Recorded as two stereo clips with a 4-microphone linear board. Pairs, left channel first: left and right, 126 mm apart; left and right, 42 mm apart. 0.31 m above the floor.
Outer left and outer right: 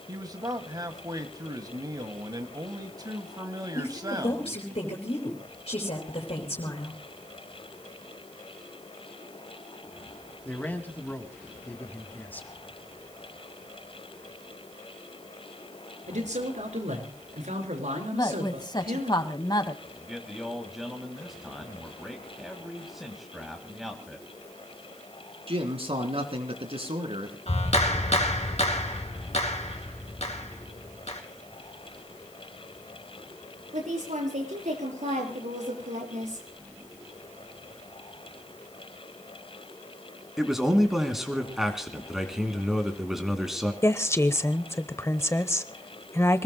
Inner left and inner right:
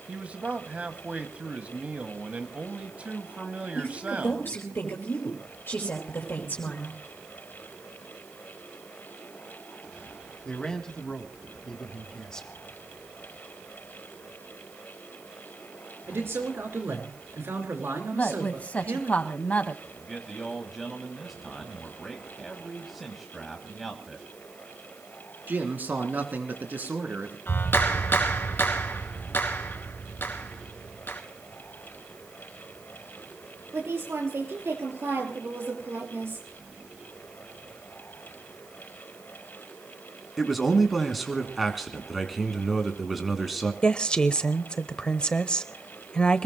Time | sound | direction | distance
0.1 | a man speaking | 30° right (ahead or behind) | 1.8 m
3.8 | a woman speaking | 55° left (ahead or behind) | 5 m
10.4 | a man speaking | 15° left (ahead or behind) | 2.5 m
16.1 | a man speaking | 75° right (ahead or behind) | 4.5 m
18.1 | a woman speaking | 35° left (ahead or behind) | 1.7 m
19.8 | a man speaking | centre (ahead or behind) | 2 m
25.5 | a man speaking | 50° right (ahead or behind) | 3 m
27.5 | a clap | 60° left (ahead or behind) | 3 m
33.7 | a woman speaking | 75° right (ahead or behind) | 5.5 m
40.4 | a man speaking | 5° right (ahead or behind) | 3 m
43.8 | a woman speaking | 20° left (ahead or behind) | 0.9 m